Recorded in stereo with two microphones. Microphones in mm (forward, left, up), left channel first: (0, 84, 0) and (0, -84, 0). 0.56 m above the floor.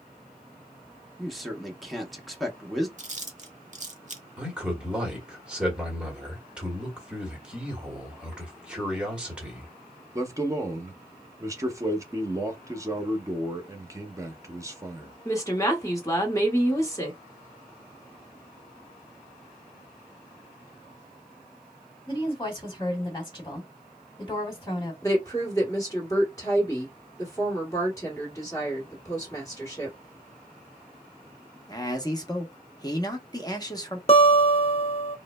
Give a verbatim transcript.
You certainly can't expect wisdom. I could like, said my mother, to look through the keyhole out of curiosity. Left alone, Mister Fledgeby locked his outer door and came back to his fire. Mister Matthews, lad, maybe you was sick. Lydia's voice was heard in the vestibule. The door was thrown open. But it proved that Mister Bert Tybee, the former bartender, desired the postmastership. As he spoke, he knocked the ashes from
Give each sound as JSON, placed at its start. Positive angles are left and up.
{"t": 1.2, "sound": "a man speaking", "side_deg": 0, "distance_m": 0.6}
{"t": 3.0, "sound": "chewing", "side_deg": -50, "distance_m": 0.6}
{"t": 4.4, "sound": "a man speaking", "side_deg": -5, "distance_m": 1.1}
{"t": 10.2, "sound": "a man speaking", "side_deg": -20, "distance_m": 0.6}
{"t": 15.2, "sound": "a woman speaking", "side_deg": 20, "distance_m": 1.1}
{"t": 22.1, "sound": "a woman speaking", "side_deg": 25, "distance_m": 1.7}
{"t": 25.0, "sound": "a woman speaking", "side_deg": 20, "distance_m": 1.5}
{"t": 31.7, "sound": "a man speaking", "side_deg": 25, "distance_m": 0.8}
{"t": 34.1, "sound": "a guitar", "side_deg": 40, "distance_m": 0.5}